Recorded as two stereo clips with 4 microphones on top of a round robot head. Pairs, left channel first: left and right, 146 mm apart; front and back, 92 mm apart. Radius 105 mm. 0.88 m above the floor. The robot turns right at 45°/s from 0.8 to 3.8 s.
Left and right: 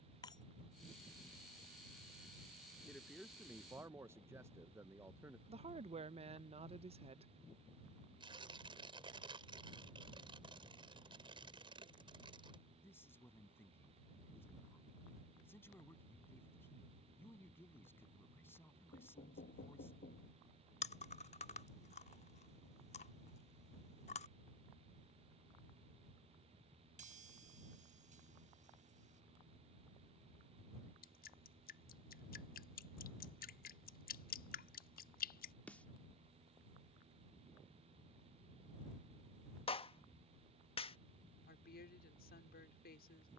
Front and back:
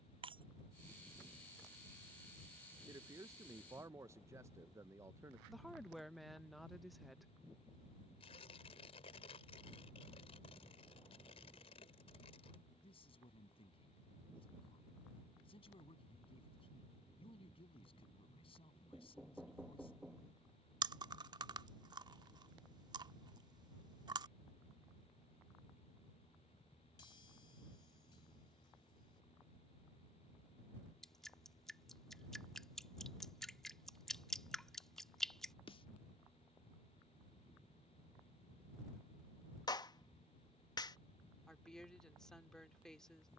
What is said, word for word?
It appears to me far more suggestive than the alternative. The hardware man nodded his head. This is what I'm thinking. Mister Potter. Since you are working in Haven Kingdom, you and your guildies could put myself and my sons in force. Our bearded and sunburned faces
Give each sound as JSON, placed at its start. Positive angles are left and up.
{"t": 0.2, "sound": "breaking glass", "azimuth_deg": 160}
{"t": 2.9, "sound": "a man speaking", "azimuth_deg": 170}
{"t": 5.5, "sound": "a woman speaking", "azimuth_deg": -90}
{"t": 8.2, "sound": "tearing paper", "azimuth_deg": -35}
{"t": 12.8, "sound": "a man speaking", "azimuth_deg": 15}
{"t": 18.9, "sound": "knocking", "azimuth_deg": 100}
{"t": 20.8, "sound": "chewing", "azimuth_deg": 145}
{"t": 27.0, "sound": "a chime", "azimuth_deg": -55}
{"t": 31.0, "sound": "dripping", "azimuth_deg": 85}
{"t": 35.7, "sound": "a snare drum", "azimuth_deg": 10}
{"t": 39.7, "sound": "a clap", "azimuth_deg": 40}
{"t": 41.5, "sound": "a woman speaking", "azimuth_deg": 85}